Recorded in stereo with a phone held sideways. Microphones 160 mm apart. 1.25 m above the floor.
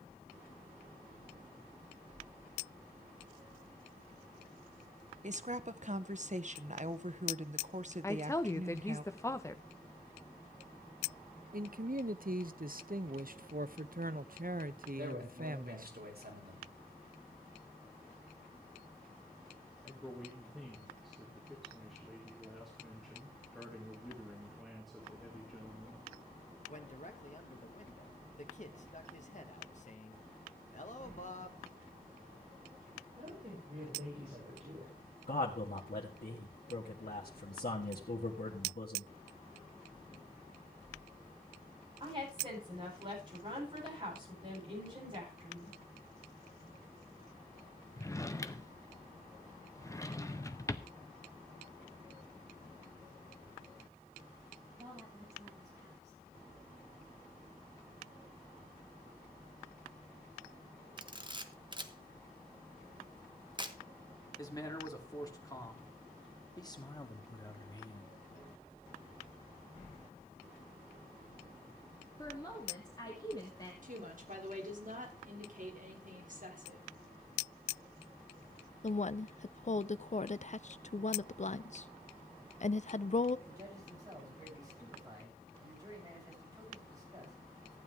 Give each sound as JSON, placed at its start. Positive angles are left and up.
{"t": 5.2, "sound": "a woman speaking", "side_deg": -50, "distance_m": 0.7}
{"t": 8.0, "sound": "a woman speaking", "side_deg": 15, "distance_m": 1.0}
{"t": 11.5, "sound": "a man speaking", "side_deg": -60, "distance_m": 0.6}
{"t": 15.0, "sound": "a man speaking", "side_deg": -80, "distance_m": 3.5}
{"t": 19.8, "sound": "a man speaking", "side_deg": 0, "distance_m": 2.5}
{"t": 26.7, "sound": "a man speaking", "side_deg": 50, "distance_m": 1.8}
{"t": 33.2, "sound": "a woman speaking", "side_deg": -40, "distance_m": 6.0}
{"t": 35.3, "sound": "a man speaking", "side_deg": 70, "distance_m": 1.6}
{"t": 42.0, "sound": "a woman speaking", "side_deg": -30, "distance_m": 10.0}
{"t": 48.0, "sound": "a drawer", "side_deg": 20, "distance_m": 0.7}
{"t": 54.8, "sound": "a woman speaking", "side_deg": -20, "distance_m": 3.5}
{"t": 61.0, "sound": "a camera shutter", "side_deg": -30, "distance_m": 0.9}
{"t": 64.4, "sound": "a man speaking", "side_deg": 20, "distance_m": 2.5}
{"t": 66.6, "sound": "a man speaking", "side_deg": 25, "distance_m": 1.5}
{"t": 72.2, "sound": "a woman speaking", "side_deg": 25, "distance_m": 2.5}
{"t": 73.8, "sound": "a woman speaking", "side_deg": -55, "distance_m": 3.0}
{"t": 78.8, "sound": "a woman speaking", "side_deg": 45, "distance_m": 0.5}
{"t": 83.5, "sound": "a man speaking", "side_deg": -25, "distance_m": 8.0}